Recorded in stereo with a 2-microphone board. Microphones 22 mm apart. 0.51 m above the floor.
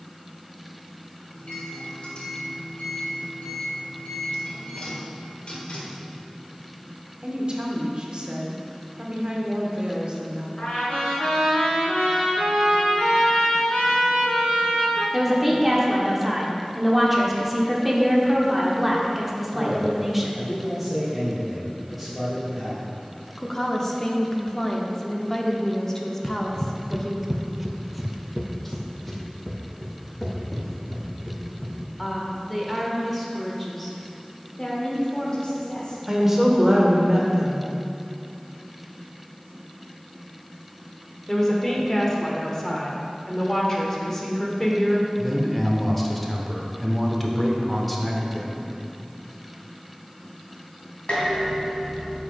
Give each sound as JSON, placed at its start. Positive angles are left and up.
{"t": 1.3, "sound": "a microwave", "side_deg": 55, "distance_m": 1.5}
{"t": 7.2, "sound": "a woman speaking", "side_deg": -40, "distance_m": 1.1}
{"t": 10.6, "sound": "a trumpet", "side_deg": 85, "distance_m": 2.0}
{"t": 15.1, "sound": "a woman speaking", "side_deg": 0, "distance_m": 1.1}
{"t": 19.5, "sound": "a man speaking", "side_deg": 5, "distance_m": 1.5}
{"t": 23.4, "sound": "a woman speaking", "side_deg": 25, "distance_m": 0.8}
{"t": 26.2, "sound": "running footsteps", "side_deg": -50, "distance_m": 0.6}
{"t": 32.0, "sound": "a woman speaking", "side_deg": 5, "distance_m": 1.4}
{"t": 34.6, "sound": "a woman speaking", "side_deg": 40, "distance_m": 1.3}
{"t": 36.1, "sound": "a woman speaking", "side_deg": -15, "distance_m": 1.2}
{"t": 41.3, "sound": "a woman speaking", "side_deg": 20, "distance_m": 1.1}
{"t": 45.2, "sound": "a man speaking", "side_deg": 5, "distance_m": 1.0}
{"t": 51.1, "sound": "dishes clattering", "side_deg": 75, "distance_m": 2.5}